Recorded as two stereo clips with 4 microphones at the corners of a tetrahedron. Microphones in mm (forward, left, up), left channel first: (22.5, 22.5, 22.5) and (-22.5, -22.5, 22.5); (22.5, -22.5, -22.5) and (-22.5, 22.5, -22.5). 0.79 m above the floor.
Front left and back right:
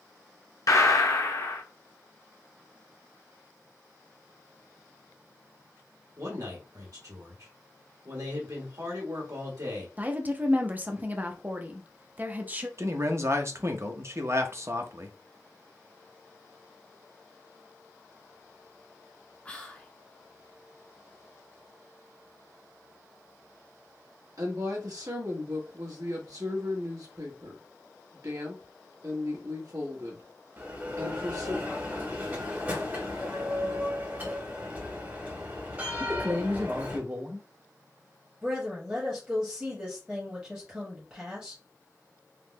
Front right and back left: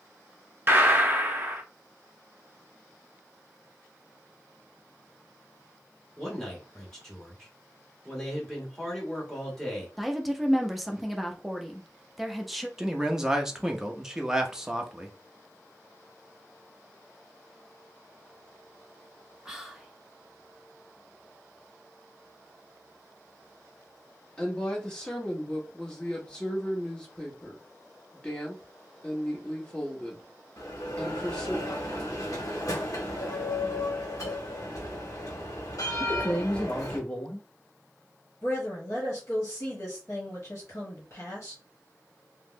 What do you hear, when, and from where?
0.7 s a gunshot: 75° left, 0.6 m
6.2 s a man speaking: 125° right, 1.5 m
10.0 s a woman speaking: 135° right, 0.5 m
12.8 s a man speaking: 145° right, 0.5 m
19.4 s whispering: 70° left, 0.7 m
24.4 s a woman speaking: 120° right, 1.2 m
30.6 s a bell: 75° right, 1.1 m
36.0 s a man speaking: 100° right, 0.5 m
38.4 s a woman speaking: 65° right, 1.3 m